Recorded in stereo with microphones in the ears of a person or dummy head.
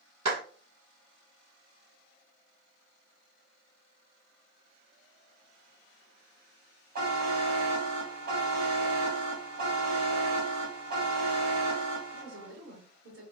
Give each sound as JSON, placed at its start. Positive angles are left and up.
{"t": 0.2, "sound": "a clap", "side_deg": -35, "distance_m": 1.3}
{"t": 7.0, "sound": "a buzzer", "side_deg": -55, "distance_m": 0.9}
{"t": 12.1, "sound": "a woman speaking", "side_deg": -80, "distance_m": 1.7}